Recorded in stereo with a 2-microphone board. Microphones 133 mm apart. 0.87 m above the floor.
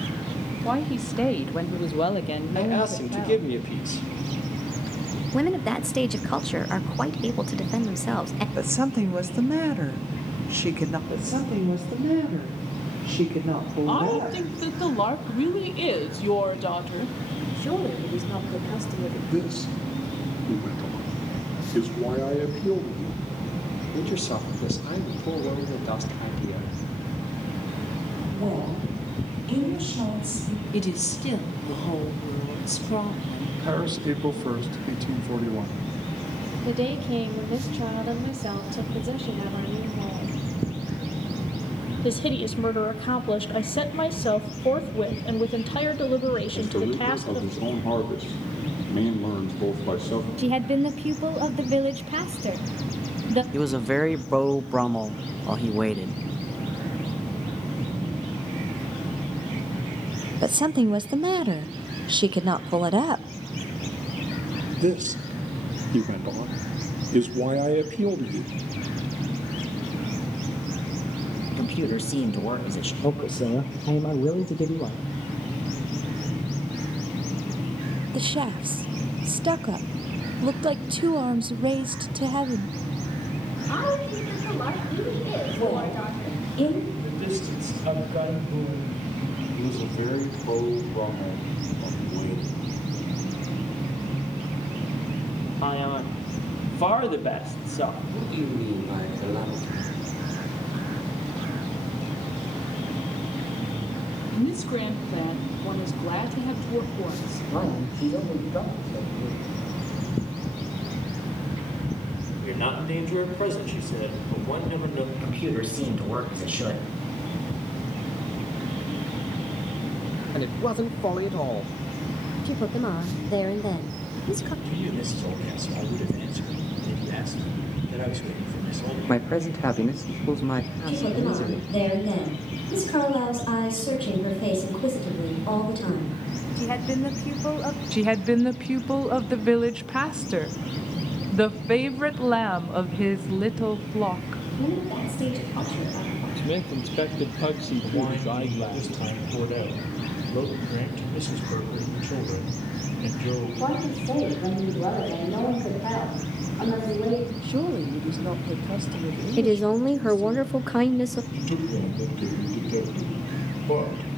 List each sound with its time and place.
0.7 s a woman speaking: 5° right (ahead or behind), 1.6 m; by 3.5 s 45° left (ahead or behind), 1.5 m
2.5 s a man speaking: 70° left (ahead or behind), 1.7 m
5.3 s a woman speaking: 5° left (ahead or behind), 0.8 m
8.6 s a woman speaking: 20° right (ahead or behind), 1.2 m
11.1 s a woman speaking: 75° right (ahead or behind), 2 m
13.9 s a woman speaking: 50° left (ahead or behind), 1.3 m
17.6 s a woman speaking: 20° left (ahead or behind), 3 m
19.3 s a man speaking: 5° left (ahead or behind), 2 m
23.9 s a man speaking: 55° left (ahead or behind), 3 m
28.3 s a woman speaking: 45° right (ahead or behind), 6 m
30.7 s a woman speaking: 55° left (ahead or behind), 2.5 m
33.6 s a man speaking: 35° right (ahead or behind), 2 m
36.6 s a woman speaking: 50° right (ahead or behind), 3 m
42.0 s a woman speaking: 45° left (ahead or behind), 1.2 m
46.5 s a man speaking: 50° left (ahead or behind), 2 m
50.4 s a woman speaking: 55° right (ahead or behind), 1.1 m
53.5 s a man speaking: centre (ahead or behind), 0.5 m
60.4 s a woman speaking: 35° right (ahead or behind), 0.6 m
64.8 s a man speaking: 70° right (ahead or behind), 1.0 m
71.5 s a man speaking: 50° left (ahead or behind), 1.7 m
73.0 s a man speaking: 35° left (ahead or behind), 0.9 m
78.1 s a woman speaking: 40° right (ahead or behind), 0.5 m
83.7 s a woman speaking: 20° left (ahead or behind), 4.5 m
85.5 s a woman speaking: 55° left (ahead or behind), 4 m
86.9 s a woman speaking: 65° right (ahead or behind), 7 m
89.6 s a man speaking: 65° left (ahead or behind), 3.5 m
95.6 s a man speaking: 55° left (ahead or behind), 2.5 m
98.1 s a man speaking: 40° right (ahead or behind), 6.5 m
104.3 s a woman speaking: 50° left (ahead or behind), 3 m
107.5 s a man speaking: 25° left (ahead or behind), 4 m
112.4 s a man speaking: 80° left, 7 m
115.2 s a man speaking: 10° right (ahead or behind), 9 m
120.3 s a man speaking: 35° left (ahead or behind), 0.7 m
122.5 s a woman speaking: 30° left (ahead or behind), 0.9 m
124.7 s a man speaking: 85° right, 6.5 m
129.1 s a man speaking: 20° left (ahead or behind), 0.9 m
130.9 s a woman speaking: 45° left (ahead or behind), 10 m
136.6 s a woman speaking: 15° left (ahead or behind), 0.9 m
137.9 s a woman speaking: 5° right (ahead or behind), 0.8 m
144.6 s a woman speaking: 45° left (ahead or behind), 5.5 m
146.4 s a man speaking: 50° left (ahead or behind), 0.7 m
147.8 s a man speaking: 80° left, 4 m
153.6 s a woman speaking: 30° left (ahead or behind), 6.5 m
157.4 s a woman speaking: 35° right (ahead or behind), 1.3 m
159.4 s a woman speaking: centre (ahead or behind), 0.9 m
161.3 s a man speaking: 85° left, 7.5 m